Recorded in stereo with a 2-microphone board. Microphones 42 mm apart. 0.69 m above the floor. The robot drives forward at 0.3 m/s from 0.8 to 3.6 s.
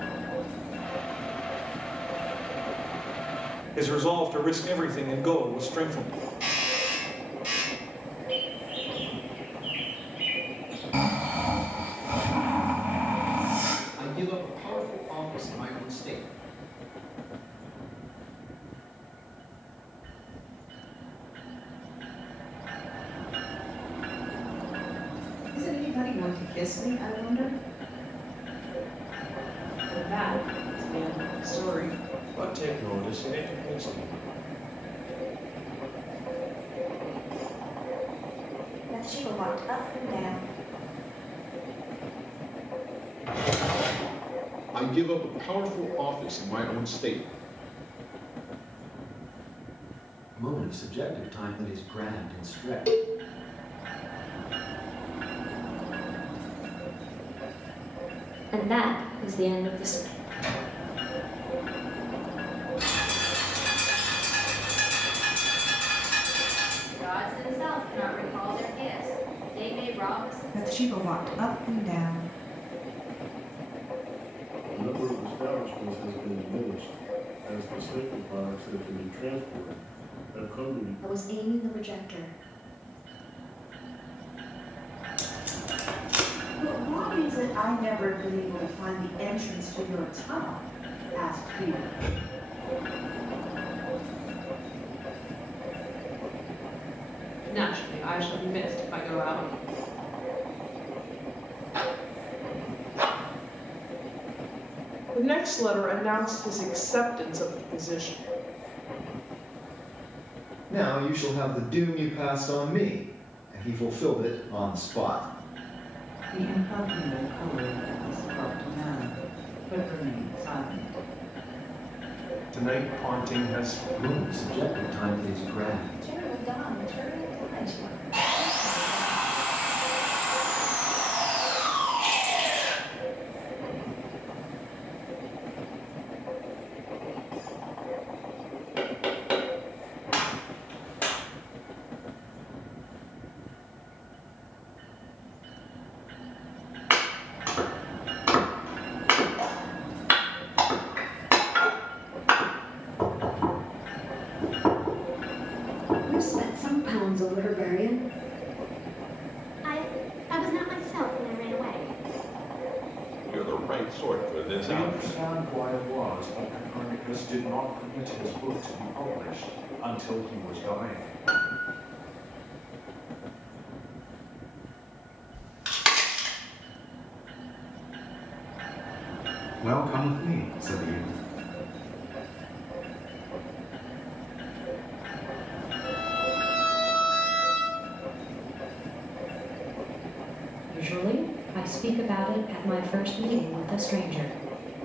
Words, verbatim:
His resolve to risk everything and go was strengthened. I give up a powerful office in my own state. Does anybody want to kiss me, I wonder? But that is the end of the story. But take notice in it and continue. Bathsheba walked up and down. I give up a powerful office in my own state. A moment of subjective time that is grabbed and stretched. And that is the end of the story. The gods themselves cannot recall their gifts. They may rob us of... Bathsheba walked up and down. The number of establishments has been diminished as the sacred products that can be transported have come to be... I was aiming the projector. But why is it I've never been able to find the entrance to your tunnel? Asked Peter. Naturally, I shall be missed if I go out. The next letter announced his acceptance of the position. Now you shall have the doom you passed on me, and he fulfilled it on the spot. The incognito colored at this abrupt demand, but remained silent. Tonight, Ponting has... A moment of subjective time that is grabbed. Material done, material done. She went... Some pounds over herbarium. I... I was not myself when I ran away. You're the right sort for this outfit. We understand why it was that Copernicus did not permit his book to be published until he was dying. Well, come with me, said the youth. Usually, I speak about it at my first meeting with a stranger.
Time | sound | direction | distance
3.8 | a man speaking | centre (ahead or behind) | 0.6 m
6.4 | a doorbell | 20° right (ahead or behind) | 1.8 m
8.3 | a bird | 30° right (ahead or behind) | 0.8 m
10.9 | snoring | 50° right (ahead or behind) | 0.8 m
14.0 | a man speaking | 10° left (ahead or behind) | 2.0 m
20.0 | chewing | 55° right (ahead or behind) | 1.0 m
25.5 | a woman speaking | 15° left (ahead or behind) | 1.7 m
29.9 | a woman speaking | 5° right (ahead or behind) | 1.4 m
32.4 | a man speaking | 15° right (ahead or behind) | 0.6 m
38.9 | a woman speaking | 15° right (ahead or behind) | 1.7 m
43.3 | a drawer | 25° left (ahead or behind) | 0.7 m
44.7 | a man speaking | 10° left (ahead or behind) | 0.6 m
50.4 | a man speaking | 20° left (ahead or behind) | 1.0 m
52.9 | a cowbell | 40° left (ahead or behind) | 0.5 m
58.5 | a woman speaking | 15° right (ahead or behind) | 0.8 m
60.0 | a microwave | 25° right (ahead or behind) | 1.2 m
62.8 | a bird | 20° left (ahead or behind) | 1.2 m
66.9 | a woman speaking | 15° right (ahead or behind) | 1.7 m
70.5 | a woman speaking | 5° left (ahead or behind) | 0.8 m
74.7 | a man speaking | 35° right (ahead or behind) | 1.2 m
81.0 | a woman speaking | 15° left (ahead or behind) | 0.7 m
85.2 | tape being pulled | 45° right (ahead or behind) | 0.6 m
86.6 | a woman speaking | 15° right (ahead or behind) | 1.0 m
92.0 | breathing | 25° left (ahead or behind) | 1.0 m
97.5 | a woman speaking | 35° left (ahead or behind) | 0.8 m
101.7 | a zipper | 75° right (ahead or behind) | 0.5 m
105.2 | a woman speaking | centre (ahead or behind) | 0.6 m
110.7 | a man speaking | 30° left (ahead or behind) | 1.2 m
116.3 | a woman speaking | 25° right (ahead or behind) | 0.7 m
122.5 | a man speaking | 20° left (ahead or behind) | 0.6 m
124.0 | a man speaking | 25° left (ahead or behind) | 1.2 m
126.0 | a woman speaking | 5° right (ahead or behind) | 1.8 m
128.1 | sawing | 35° right (ahead or behind) | 1.8 m
132.0 | keys jangling | 15° left (ahead or behind) | 1.2 m
138.8 | knocking | 30° right (ahead or behind) | 0.8 m
140.1 | a gunshot | 35° left (ahead or behind) | 0.7 m
146.9 | chopping | 65° right (ahead or behind) | 1.0 m
153.0 | knocking | 25° left (ahead or behind) | 1.3 m
156.1 | a woman speaking | 25° right (ahead or behind) | 1.0 m
159.6 | a woman speaking | 10° right (ahead or behind) | 0.5 m
163.3 | a man speaking | 10° left (ahead or behind) | 0.6 m
164.6 | a man speaking | 35° right (ahead or behind) | 1.8 m
171.3 | a piano | 20° left (ahead or behind) | 0.7 m
175.3 | a crack | 15° right (ahead or behind) | 1.0 m
179.6 | a man speaking | 35° left (ahead or behind) | 1.5 m
185.8 | a violin | 5° left (ahead or behind) | 0.9 m
190.7 | a woman speaking | 25° right (ahead or behind) | 0.5 m